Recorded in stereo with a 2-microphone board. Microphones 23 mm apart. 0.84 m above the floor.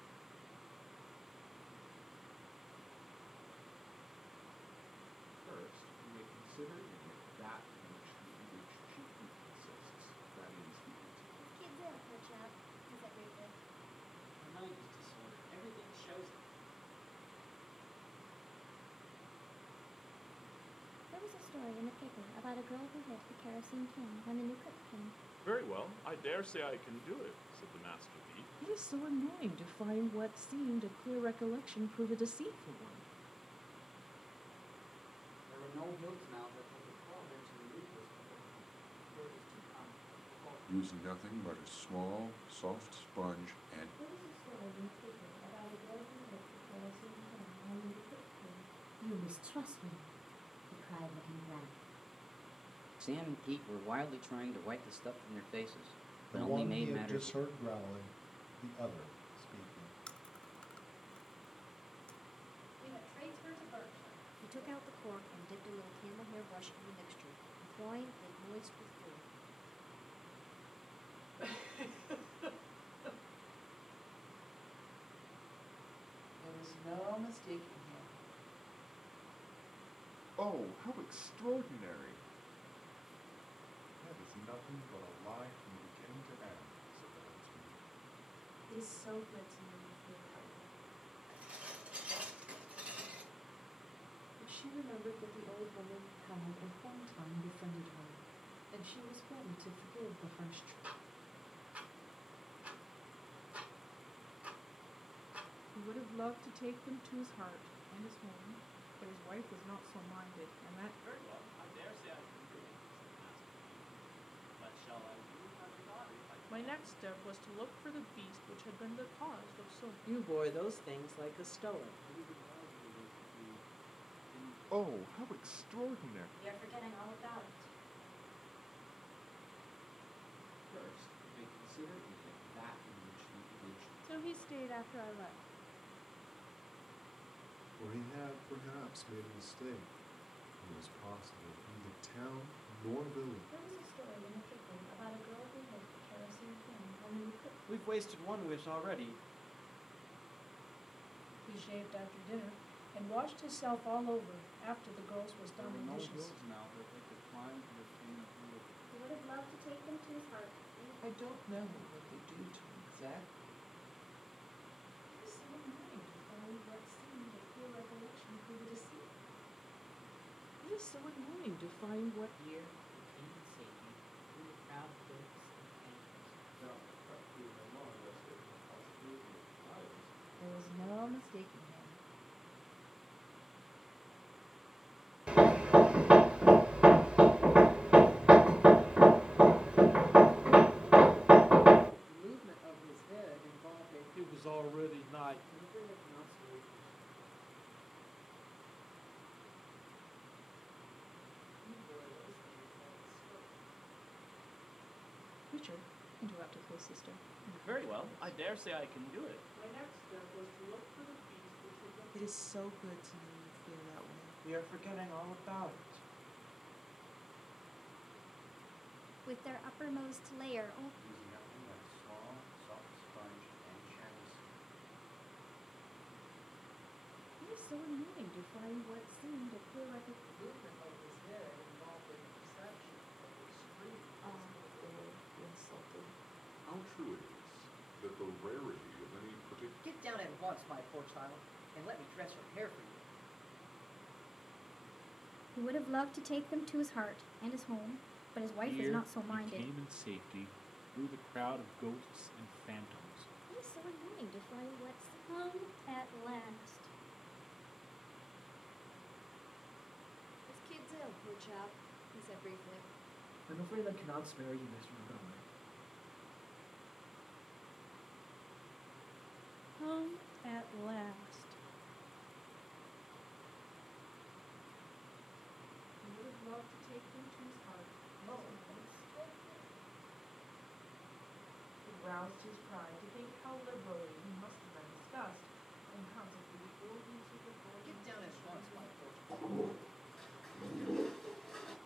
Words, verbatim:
First, we may consider in it that motion in which chiefly consists, that is, the intellect. You can't do it, Richard. Is that David? My mind is disordered. Everything shows it. There was a story in the paper about a girl who hit the kerosene can when the new cook came. Very well. I dare say I can do it, said the master thief. It is so annoying to find what seemed a clear recollection prove a deceitful one. There were no hills now that they could call into the needless before it was too common. Using nothing but a small, soft sponge and... There was a story in the paper about a girl who hit the kerosene can when the new cook came. You mistrust me, he cried, looking blank. Sam and Pete were wildly trying to wipe the stuff from their faces, but the only made matters. The one he had just heard growling, the other speaking. We have transfers of Berkshire. He took out the cork and dipped a little camel hair brush in the mixture, employing it moist with fluid. There was no mistaking him. Oh, how extraordinary! That is nothing but a lie from beginning to end, said the huntsman. It is so good to know you feel that way. But she remembered that the old woman had at one time befriended her, and she was ready to forgive the harsh truth. He would have loved to take them to his heart and his home, but his wife was not so minded, and that... Very well, I dare say I can do it. What shall I do, everybody? My next step was to look for the beast which had been the cause of so... You bore those things like a stoic. Oh, how extraordinary. You're forgetting all about it. First, they consider it that in which he which... So he stayed after I left. For he had perhaps made a mistake. It was possible neither town nor village. There was a story in the paper about a girl who hid the kerosene can when the new cook. We've wasted one wish already. He shaved after dinner and washed himself all over after the girls was done in dishes. There were no hills now that they could climb to the chain of wood. He would have loved to take them to his heart. I don't know what they do to him exactly. It is so annoying to find what seemed a clear recollection through the deceit. It is so annoying to find what year the king and Satan through the proud cliffs and canyons. Now, practically no more or less there was a possibility of trials. There was no mistaking him. The movement of his head involved a... It was already night. Richard, interrupted his sister. Very well. I dare say I can do it. My next step was to look for the beast which was... It is so good to know you feel that way. We are forgetting all about it. With their uppermost layer open. Using nothing but a small, soft sponge and shadows. It is so annoying to find what seemed a clear recollection. The movement of his head involved a perception of extreme. Oh, insulted. How true it is that the rarity of any particular... Get down at once, my poor child, and let me dress your hair for you. He would have loved to take them to his heart and his home, but his wife Here is not so minded. He came in safety through the crowd of ghosts and phantoms. It is so annoying to find what's come at last. This kid's ill, poor chap, he said briefly. I'm afraid I cannot spare you, Mister Montgomery. Come at last. He would have loved to take them to his heart. Oh, it roused his pride to think how liberally he must have been discussed, and consequently the old use of the Get down at once, my poor child.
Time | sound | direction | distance
5.5 | a man speaking | 60° right (ahead or behind) | 1.1 m
11.4 | a woman speaking | 55° right (ahead or behind) | 2 m
14.4 | a man speaking | 15° left (ahead or behind) | 7 m
21.1 | a woman speaking | 50° right (ahead or behind) | 0.9 m
25.4 | a man speaking | 45° left (ahead or behind) | 0.6 m
28.6 | a woman speaking | 40° right (ahead or behind) | 0.8 m
35.5 | a man speaking | 70° right (ahead or behind) | 2.5 m
37.1 | a man speaking | 10° right (ahead or behind) | 6.5 m
40.7 | a man speaking | centre (ahead or behind) | 0.9 m
44.0 | a woman speaking | 30° right (ahead or behind) | 4 m
49.0 | a woman speaking | 55° right (ahead or behind) | 1.3 m
53.0 | a man speaking | 40° right (ahead or behind) | 0.9 m
56.3 | a man speaking | 30° left (ahead or behind) | 1.1 m
60.1 | chewing | 45° left (ahead or behind) | 0.8 m
62.8 | a woman speaking | 15° right (ahead or behind) | 5.5 m
64.4 | a woman speaking | 25° right (ahead or behind) | 1.1 m
71.4 | a giggle | 45° right (ahead or behind) | 3 m
76.4 | a woman speaking | 10° left (ahead or behind) | 4.5 m
80.4 | a man speaking | 40° right (ahead or behind) | 1.3 m
84.0 | a man speaking | 60° right (ahead or behind) | 1.9 m
88.7 | a woman speaking | 25° right (ahead or behind) | 3.5 m
91.3 | dishes clattering | 60° right (ahead or behind) | 4 m
94.4 | a woman speaking | 65° right (ahead or behind) | 2 m
100.8 | ticking | 60° right (ahead or behind) | 2 m
105.8 | a woman speaking | 35° right (ahead or behind) | 1.0 m
111.0 | a man speaking | 45° right (ahead or behind) | 2.5 m
116.5 | a woman speaking | 15° left (ahead or behind) | 0.7 m
120.1 | a woman speaking | 25° left (ahead or behind) | 0.8 m
122.0 | a man speaking | 10° left (ahead or behind) | 5.5 m
124.7 | a man speaking | 40° right (ahead or behind) | 0.5 m
126.4 | a woman speaking | centre (ahead or behind) | 5.5 m
130.7 | a man speaking | 30° right (ahead or behind) | 5 m
134.0 | a woman speaking | 55° left (ahead or behind) | 0.5 m
137.8 | a man speaking | 15° right (ahead or behind) | 1.8 m
143.5 | a woman speaking | 45° right (ahead or behind) | 4 m
147.7 | a man speaking | 10° right (ahead or behind) | 1.1 m
151.5 | a woman speaking | 5° left (ahead or behind) | 1.4 m
155.6 | a man speaking | 35° right (ahead or behind) | 1.0 m
158.9 | a woman speaking | 65° right (ahead or behind) | 3 m
161.0 | a woman speaking | 55° right (ahead or behind) | 2.5 m
165.1 | a woman speaking | centre (ahead or behind) | 6.5 m
170.6 | a woman speaking | 35° left (ahead or behind) | 0.7 m
172.4 | a man speaking | 50° right (ahead or behind) | 3 m
176.5 | a man speaking | 5° right (ahead or behind) | 5 m
180.4 | a woman speaking | 45° right (ahead or behind) | 0.6 m
185.3 | hammering | 55° right (ahead or behind) | 0.8 m
192.1 | a woman speaking | 10° right (ahead or behind) | 1.5 m
194.2 | a man speaking | 5° right (ahead or behind) | 1.0 m
195.5 | a man speaking | 70° right (ahead or behind) | 2.5 m
201.6 | a woman speaking | 10° right (ahead or behind) | 3 m
205.5 | a woman speaking | 30° right (ahead or behind) | 1.0 m
207.7 | a man speaking | 50° right (ahead or behind) | 0.9 m
209.6 | a woman speaking | 20° right (ahead or behind) | 6.5 m
212.1 | a woman speaking | 15° right (ahead or behind) | 0.7 m
214.4 | a woman speaking | 55° right (ahead or behind) | 1.9 m
219.3 | a woman speaking | 25° right (ahead or behind) | 0.7 m
221.0 | a man speaking | 45° right (ahead or behind) | 4 m
227.4 | a woman speaking | 75° right (ahead or behind) | 1.2 m
230.2 | a woman speaking | centre (ahead or behind) | 4 m
234.2 | a woman speaking | 40° right (ahead or behind) | 1.9 m
236.7 | a man speaking | 5° right (ahead or behind) | 2.0 m
239.8 | a man speaking | 75° right (ahead or behind) | 1.9 m
245.6 | a woman speaking | 10° left (ahead or behind) | 0.8 m
248.7 | a man speaking | 40° right (ahead or behind) | 0.9 m
253.5 | a woman speaking | 40° left (ahead or behind) | 0.8 m
255.3 | a woman speaking | 10° left (ahead or behind) | 1.8 m
260.5 | a woman speaking | 15° left (ahead or behind) | 1.0 m
263.5 | a man speaking | 50° right (ahead or behind) | 1.8 m
269.8 | a woman speaking | centre (ahead or behind) | 0.5 m
276.0 | a woman speaking | 20° right (ahead or behind) | 5 m
278.3 | a man speaking | 60° right (ahead or behind) | 3.5 m
281.9 | a woman speaking | 55° right (ahead or behind) | 4.5 m
286.5 | a man speaking | 15° right (ahead or behind) | 3 m
287.8 | a man speaking | 20° right (ahead or behind) | 1.6 m
289.3 | a toilet flushing | 10° left (ahead or behind) | 4 m